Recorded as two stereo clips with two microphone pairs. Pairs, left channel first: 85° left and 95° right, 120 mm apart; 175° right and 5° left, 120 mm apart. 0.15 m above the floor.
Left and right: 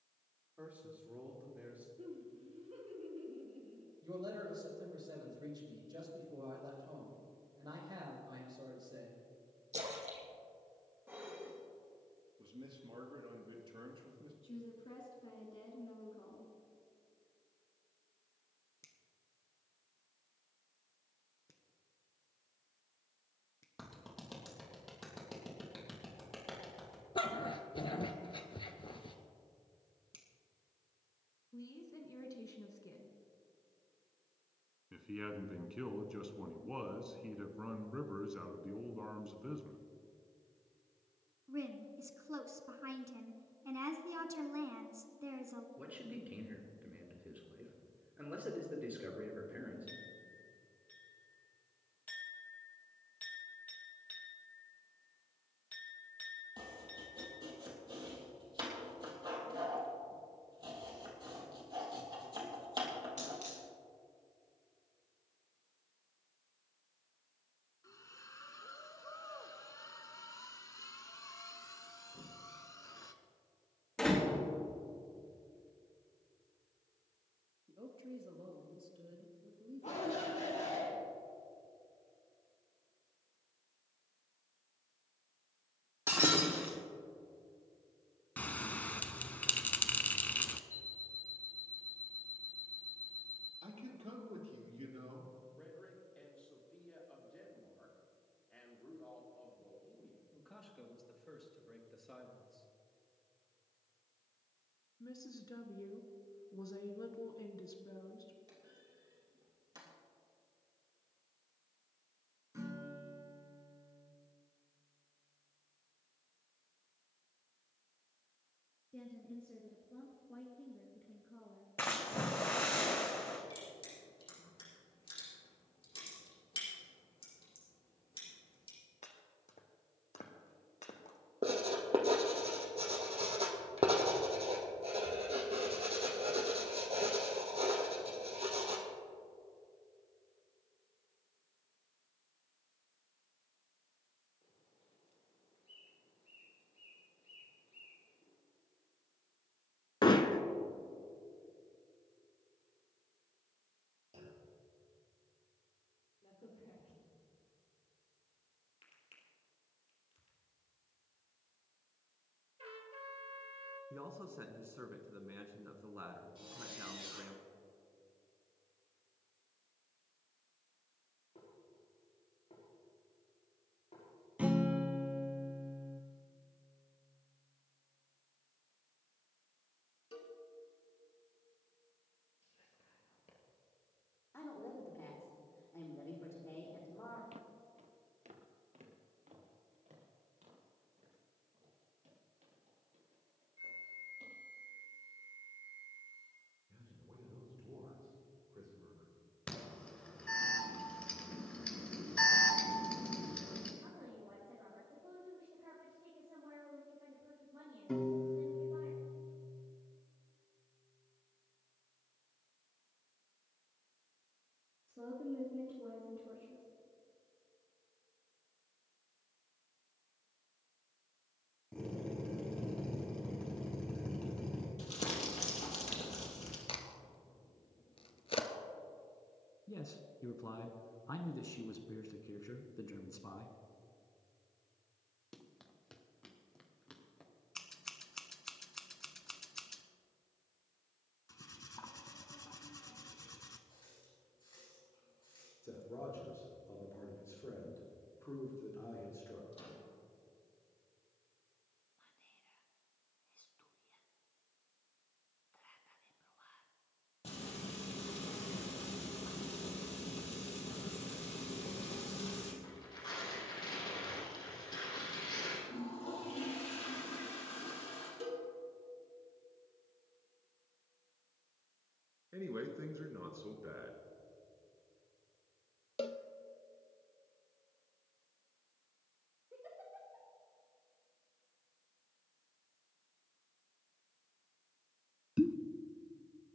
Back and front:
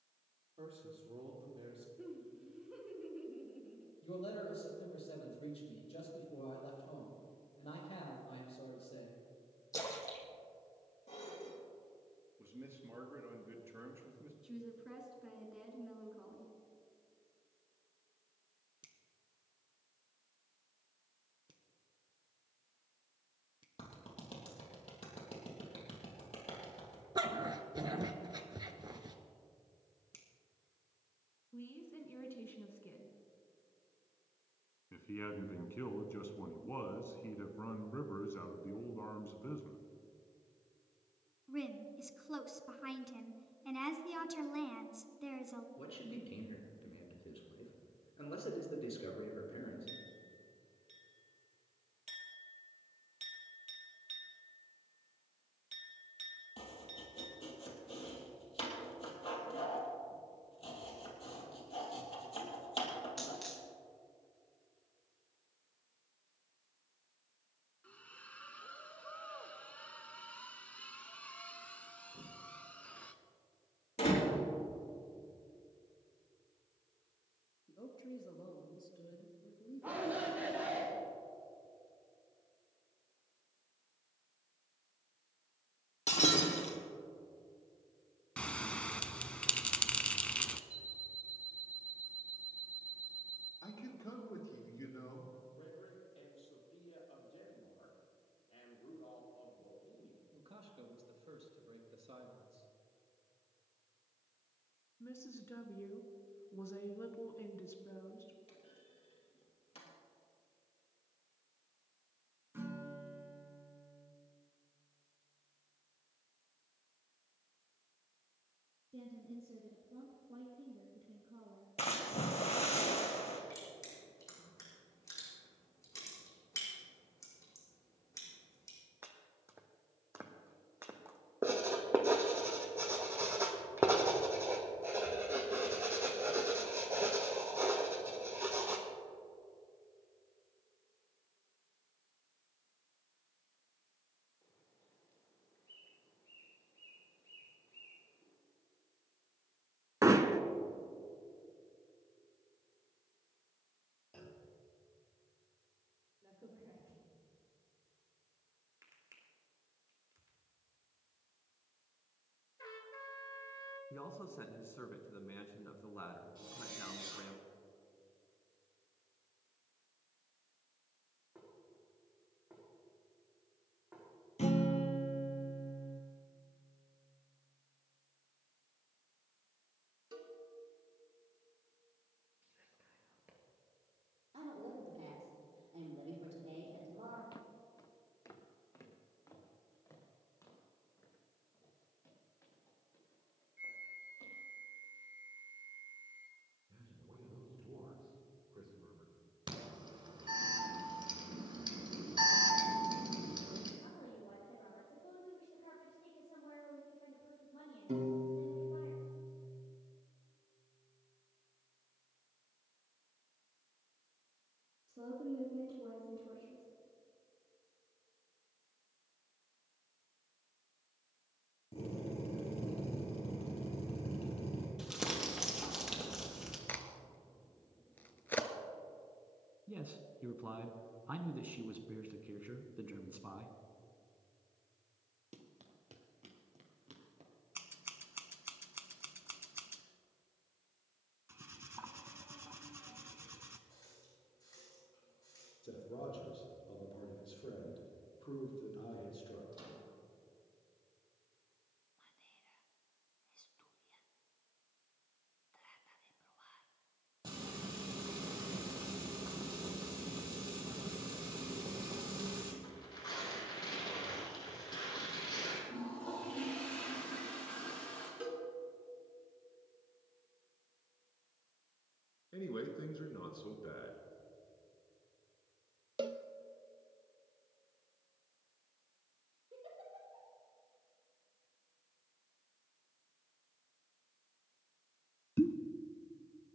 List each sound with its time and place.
0.6 s a man speaking: 20° right, 4.5 m
2.0 s laughter: 75° right, 3.5 m
4.0 s a man speaking: 145° right, 6 m
9.7 s a splash: 115° right, 2.5 m
11.1 s dishes clattering: 165° right, 4.5 m
12.4 s a man speaking: 55° right, 2.5 m
14.4 s a woman speaking: 85° left, 2 m
18.8 s a finger snap: 30° left, 1.3 m
23.8 s a clap: 175° left, 3 m
27.1 s a dog barking: 50° left, 1.0 m
30.1 s a finger snap: 115° right, 1.6 m
31.5 s a woman speaking: 125° left, 1.6 m
34.9 s a man speaking: 170° right, 1.1 m
41.5 s a woman speaking: 75° right, 1.1 m
45.8 s a man speaking: 170° right, 3 m
49.9 s a clink: 10° left, 2.5 m
56.6 s chopping: 145° right, 3 m
63.2 s a dropped coin: 85° right, 4.5 m
67.8 s a splash: 115° left, 0.7 m
72.1 s typing on a keyboard: 5° right, 5 m
74.0 s a door slam: 170° left, 5 m
77.7 s a woman speaking: 130° right, 2.5 m
79.8 s a shout: 80° left, 5 m
86.1 s breaking glass: 165° right, 2 m
88.4 s a bell: 125° left, 0.6 m
90.7 s an alarm clock: 80° left, 1.9 m
93.6 s a man speaking: 120° right, 3.5 m
95.5 s a man speaking: 165° left, 4 m
100.3 s a man speaking: straight ahead, 2.5 m
105.0 s a woman speaking: 125° left, 1.4 m
108.5 s a clunk: 150° right, 2.5 m
112.5 s a guitar: 50° right, 1.8 m
118.9 s a woman speaking: 10° left, 2 m
121.8 s a splash: 155° left, 2 m
123.5 s crushing: 125° left, 6 m
129.0 s chopping: 75° left, 1.6 m
131.4 s writing: 60° right, 1.9 m
144.4 s a bird: 120° left, 4 m
150.0 s hammering: 55° left, 0.7 m
154.1 s a clunk: 95° right, 4.5 m
156.2 s a crack: 65° left, 3.5 m
162.6 s a trumpet: 125° right, 1.6 m
163.9 s a man speaking: 135° right, 1.2 m
166.3 s a zipper: 50° right, 2.5 m
171.3 s dishes clattering: 85° left, 6 m
174.4 s a guitar: 175° right, 1.1 m
180.1 s a cowbell: 50° left, 2.5 m
182.4 s whispering: 80° left, 2 m
184.3 s a woman speaking: 15° left, 6 m
187.3 s footsteps: 120° right, 0.7 m; by 194.3 s 110° right, 9.5 m
193.6 s a flute: 80° left, 3 m
196.7 s a man speaking: 35° right, 6.5 m
199.5 s an alarm: 10° left, 2.5 m
203.8 s a woman speaking: 145° right, 5.5 m
207.9 s a piano: straight ahead, 4 m
214.9 s a woman speaking: 30° right, 3 m
221.7 s a drill: 165° left, 6 m
224.8 s crumpling: 90° left, 3 m
226.7 s a crack: 115° left, 1.0 m
229.7 s a man speaking: 65° left, 1.2 m
235.3 s running footsteps: straight ahead, 1.8 m; by 237.3 s 5° left, 3 m
237.6 s scissors: 5° left, 1.0 m
241.3 s cutlery clinking: 55° left, 0.9 m
243.7 s a running tap: 130° left, 6 m
245.6 s a man speaking: 150° left, 4 m
249.5 s a microwave: 55° left, 4.5 m
252.0 s whispering: 125° left, 1.0 m
257.2 s frying: 60° left, 2.5 m
262.6 s tearing paper: 135° left, 5.5 m
265.7 s a toilet flushing: 110° left, 5.5 m
268.2 s a cowbell: 70° right, 4 m
272.3 s a man speaking: 150° right, 1.6 m
276.0 s a cowbell: 50° left, 0.7 m
279.5 s a giggle: 25° right, 5 m
285.4 s a pop: 160° right, 0.6 m